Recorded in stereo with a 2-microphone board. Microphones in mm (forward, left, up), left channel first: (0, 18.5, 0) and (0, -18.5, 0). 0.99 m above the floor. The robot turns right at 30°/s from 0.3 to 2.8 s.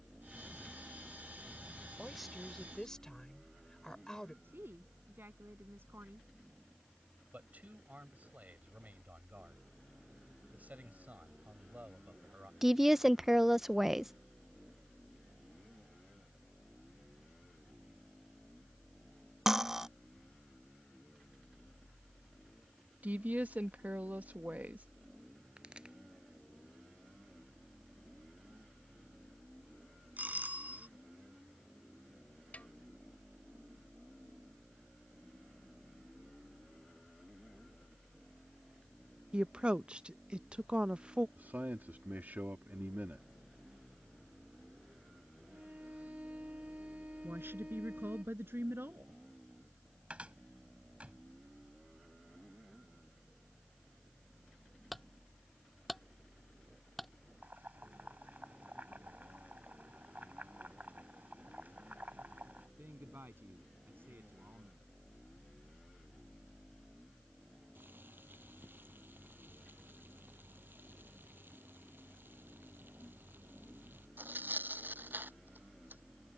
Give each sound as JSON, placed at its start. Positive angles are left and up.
{"t": 2.0, "sound": "a woman speaking", "side_deg": -5}
{"t": 4.4, "sound": "a woman speaking", "side_deg": -85}
{"t": 7.3, "sound": "a man speaking", "side_deg": -45}
{"t": 12.6, "sound": "a woman speaking", "side_deg": -10}
{"t": 19.5, "sound": "cutlery clinking", "side_deg": -10}
{"t": 23.0, "sound": "a woman speaking", "side_deg": -45}
{"t": 25.6, "sound": "a pop", "side_deg": -25}
{"t": 30.2, "sound": "a doorbell", "side_deg": -45}
{"t": 32.5, "sound": "a snare drum", "side_deg": 45}
{"t": 39.3, "sound": "a woman speaking", "side_deg": -30}
{"t": 41.4, "sound": "a man speaking", "side_deg": -55}
{"t": 45.5, "sound": "a violin", "side_deg": -45}
{"t": 47.2, "sound": "a woman speaking", "side_deg": -90}
{"t": 50.1, "sound": "a cupboard door", "side_deg": -35}
{"t": 54.9, "sound": "a clunk", "side_deg": 0}
{"t": 57.4, "sound": "boiling", "side_deg": -45}
{"t": 62.8, "sound": "a man speaking", "side_deg": -80}
{"t": 67.8, "sound": "boiling", "side_deg": -65}
{"t": 74.2, "sound": "tearing paper", "side_deg": -60}